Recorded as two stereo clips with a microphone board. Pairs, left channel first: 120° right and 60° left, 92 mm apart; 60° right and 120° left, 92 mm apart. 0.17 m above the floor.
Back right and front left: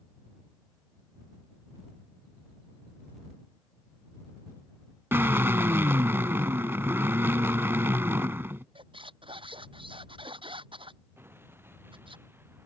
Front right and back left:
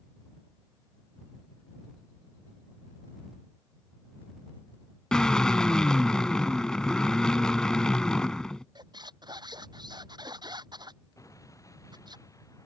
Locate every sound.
5.1 s a drill: 15° left
8.8 s a squeak: 80° left
11.2 s an explosion: 5° right